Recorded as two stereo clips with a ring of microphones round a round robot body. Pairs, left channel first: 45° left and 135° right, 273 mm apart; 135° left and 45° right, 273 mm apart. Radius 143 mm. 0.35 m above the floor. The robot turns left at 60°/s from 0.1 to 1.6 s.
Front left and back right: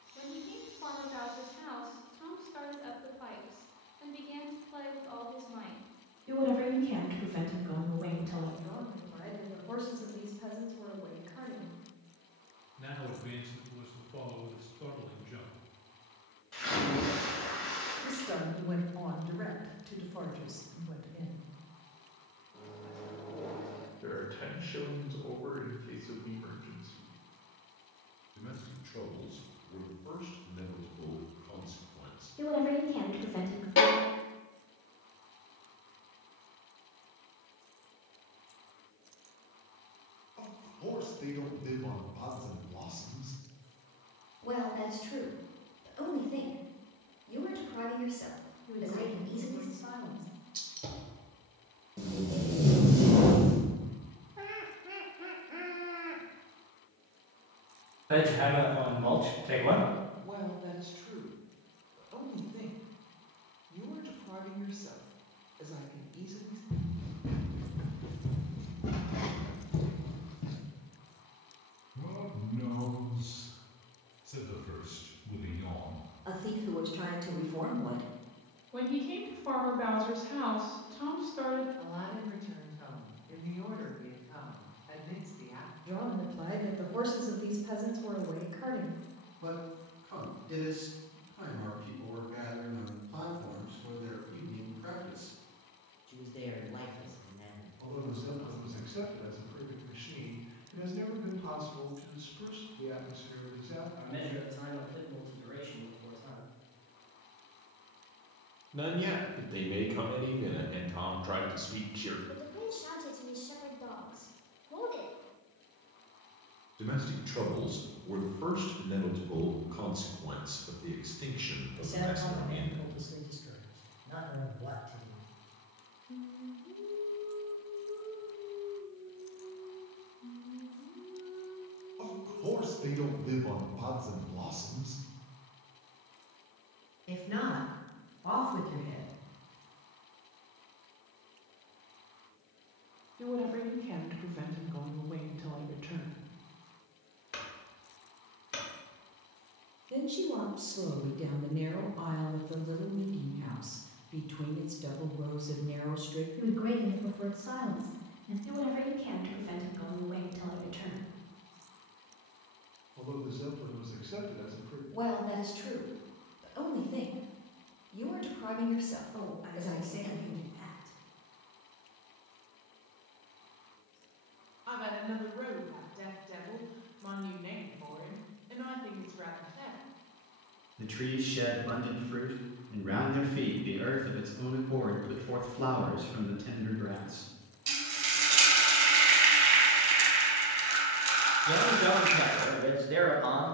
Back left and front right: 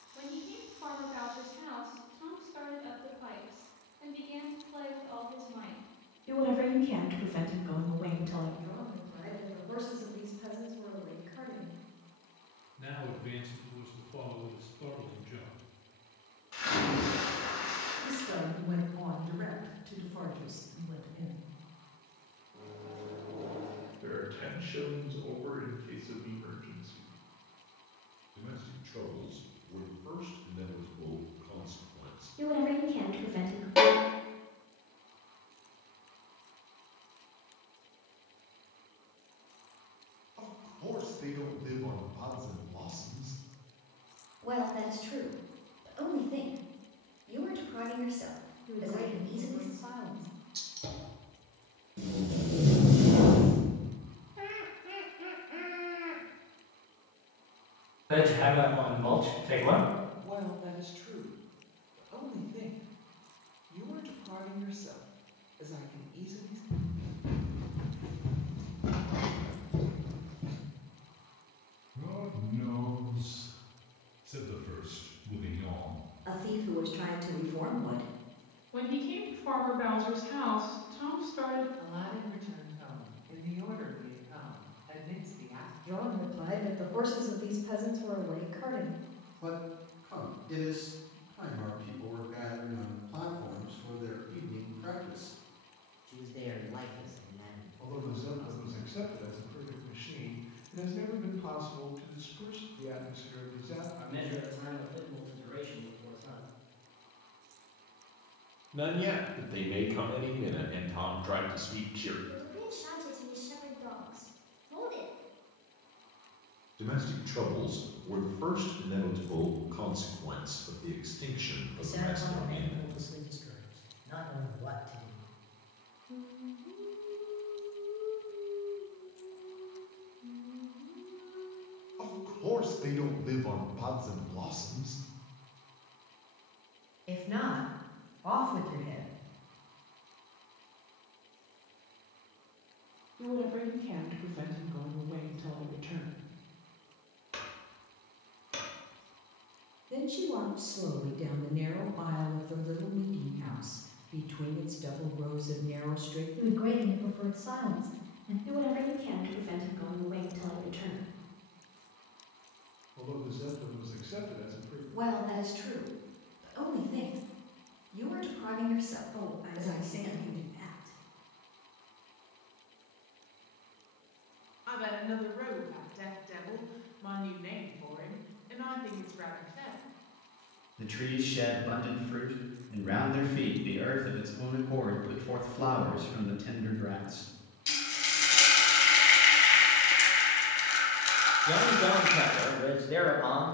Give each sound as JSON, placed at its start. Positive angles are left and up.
{"t": 0.1, "sound": "a woman speaking", "azimuth_deg": 50, "distance_m": 1.1}
{"t": 6.3, "sound": "a woman speaking", "azimuth_deg": -170, "distance_m": 1.8}
{"t": 8.6, "sound": "a woman speaking", "azimuth_deg": -50, "distance_m": 1.4}
{"t": 12.8, "sound": "a man speaking", "azimuth_deg": 130, "distance_m": 1.4}
{"t": 16.5, "sound": "a splash", "azimuth_deg": 130, "distance_m": 1.7}
{"t": 18.0, "sound": "a woman speaking", "azimuth_deg": -45, "distance_m": 1.2}
{"t": 22.5, "sound": "a microwave", "azimuth_deg": -40, "distance_m": 0.6}
{"t": 24.0, "sound": "a man speaking", "azimuth_deg": -30, "distance_m": 0.9}
{"t": 28.4, "sound": "a man speaking", "azimuth_deg": 15, "distance_m": 1.2}
{"t": 32.4, "sound": "a woman speaking", "azimuth_deg": -25, "distance_m": 1.1}
{"t": 33.8, "sound": "a violin", "azimuth_deg": 45, "distance_m": 0.6}
{"t": 40.4, "sound": "a man speaking", "azimuth_deg": -10, "distance_m": 1.3}
{"t": 44.4, "sound": "a woman speaking", "azimuth_deg": 5, "distance_m": 1.8}
{"t": 48.7, "sound": "a woman speaking", "azimuth_deg": 35, "distance_m": 1.0}
{"t": 50.5, "sound": "a gunshot", "azimuth_deg": -85, "distance_m": 0.7}
{"t": 52.0, "sound": "tape being pulled", "azimuth_deg": -65, "distance_m": 0.9}
{"t": 54.4, "sound": "laughter", "azimuth_deg": -75, "distance_m": 0.9}
{"t": 58.1, "sound": "hammering", "azimuth_deg": -75, "distance_m": 1.4}
{"t": 60.2, "sound": "a woman speaking", "azimuth_deg": -85, "distance_m": 1.0}
{"t": 66.7, "sound": "running footsteps", "azimuth_deg": 135, "distance_m": 2.0}
{"t": 72.0, "sound": "a man speaking", "azimuth_deg": 0, "distance_m": 1.7}
{"t": 76.2, "sound": "a woman speaking", "azimuth_deg": -70, "distance_m": 1.0}
{"t": 78.7, "sound": "a woman speaking", "azimuth_deg": 135, "distance_m": 2.0}
{"t": 81.8, "sound": "a woman speaking", "azimuth_deg": -15, "distance_m": 1.3}
{"t": 85.9, "sound": "a woman speaking", "azimuth_deg": -90, "distance_m": 1.0}
{"t": 89.4, "sound": "a man speaking", "azimuth_deg": -135, "distance_m": 1.7}
{"t": 96.1, "sound": "a man speaking", "azimuth_deg": 80, "distance_m": 1.1}
{"t": 97.8, "sound": "a man speaking", "azimuth_deg": -145, "distance_m": 1.7}
{"t": 104.0, "sound": "a man speaking", "azimuth_deg": -90, "distance_m": 1.6}
{"t": 108.7, "sound": "a man speaking", "azimuth_deg": -85, "distance_m": 0.9}
{"t": 112.3, "sound": "a woman speaking", "azimuth_deg": -20, "distance_m": 1.0}
{"t": 116.8, "sound": "a man speaking", "azimuth_deg": -90, "distance_m": 1.1}
{"t": 121.8, "sound": "a man speaking", "azimuth_deg": 170, "distance_m": 1.3}
{"t": 126.1, "sound": "singing", "azimuth_deg": 80, "distance_m": 1.1}
{"t": 132.0, "sound": "a man speaking", "azimuth_deg": -145, "distance_m": 0.9}
{"t": 137.1, "sound": "a woman speaking", "azimuth_deg": 40, "distance_m": 1.3}
{"t": 143.2, "sound": "a woman speaking", "azimuth_deg": -65, "distance_m": 0.9}
{"t": 147.3, "sound": "a clunk", "azimuth_deg": 15, "distance_m": 1.2}
{"t": 149.9, "sound": "a woman speaking", "azimuth_deg": -85, "distance_m": 1.0}
{"t": 156.4, "sound": "a woman speaking", "azimuth_deg": -140, "distance_m": 1.4}
{"t": 158.4, "sound": "a woman speaking", "azimuth_deg": -100, "distance_m": 1.9}
{"t": 163.0, "sound": "a man speaking", "azimuth_deg": -85, "distance_m": 1.2}
{"t": 164.9, "sound": "a woman speaking", "azimuth_deg": -25, "distance_m": 1.1}
{"t": 169.1, "sound": "a woman speaking", "azimuth_deg": 135, "distance_m": 1.6}
{"t": 174.7, "sound": "a woman speaking", "azimuth_deg": 165, "distance_m": 1.1}
{"t": 180.8, "sound": "a man speaking", "azimuth_deg": -170, "distance_m": 1.5}
{"t": 187.7, "sound": "frying", "azimuth_deg": -170, "distance_m": 0.6}
{"t": 191.5, "sound": "a man speaking", "azimuth_deg": -145, "distance_m": 1.1}